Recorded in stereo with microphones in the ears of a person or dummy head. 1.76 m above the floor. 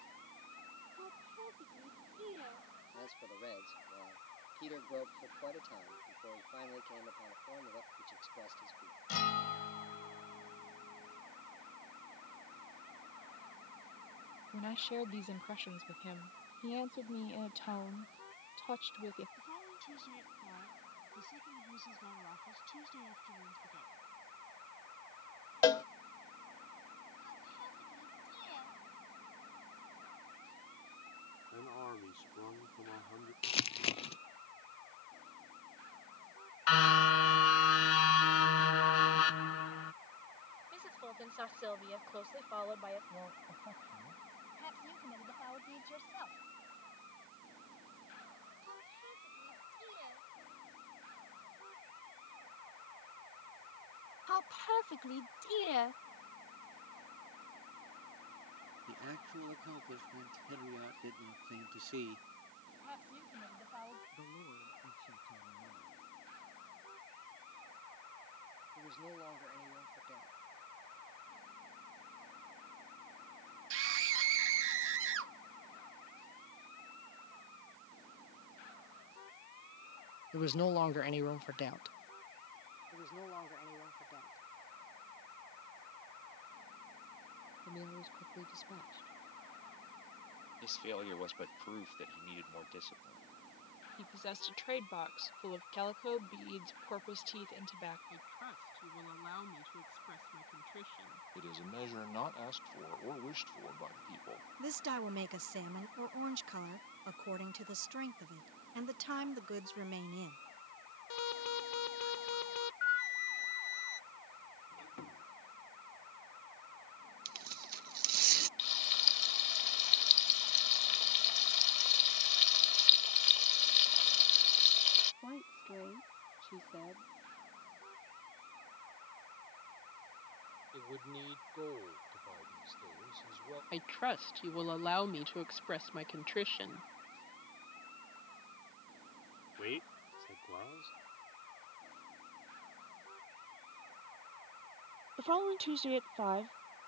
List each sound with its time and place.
1.0 s a woman speaking: 40° right (ahead or behind)
2.9 s a man speaking: 30° left (ahead or behind)
9.1 s a guitar: 45° left (ahead or behind)
14.5 s a woman speaking: 45° left (ahead or behind)
19.4 s a woman speaking: 30° left (ahead or behind)
25.6 s a cowbell: 20° left (ahead or behind)
27.2 s a woman speaking: 50° left (ahead or behind)
31.5 s a man speaking: 85° left
33.4 s crumpling: 35° left (ahead or behind)
36.7 s a car horn: 75° left (ahead or behind)
40.7 s a woman speaking: 5° right (ahead or behind)
43.1 s a man speaking: 10° right (ahead or behind)
44.6 s a woman speaking: 10° left (ahead or behind)
48.6 s a woman speaking: 60° right (ahead or behind)
54.3 s a woman speaking: 75° left (ahead or behind)
58.9 s a man speaking: 80° right
62.8 s a woman speaking: 5° right (ahead or behind)
64.1 s a man speaking: 75° left (ahead or behind)
68.8 s a man speaking: 5° right (ahead or behind)
73.7 s a scream: 75° right (ahead or behind)
80.3 s a man speaking: 50° left (ahead or behind)
82.9 s a man speaking: 25° left (ahead or behind)
87.7 s a woman speaking: 25° left (ahead or behind)
90.6 s a man speaking: 30° left (ahead or behind)
94.0 s a woman speaking: 30° left (ahead or behind)
98.1 s a woman speaking: 70° left (ahead or behind)
101.3 s a man speaking: 25° left (ahead or behind)
104.6 s a woman speaking: 70° right (ahead or behind)
111.1 s an alarm: 85° left
112.8 s a flute: 70° left (ahead or behind)
114.7 s a squeak: 65° left (ahead or behind)
117.2 s tearing paper: 55° right (ahead or behind)
118.6 s frying: 40° left (ahead or behind)
125.2 s a woman speaking: 5° left (ahead or behind)
130.7 s a man speaking: 20° right (ahead or behind)
133.7 s a woman speaking: 5° left (ahead or behind)
139.6 s a man speaking: 45° left (ahead or behind)
145.2 s a woman speaking: 25° right (ahead or behind)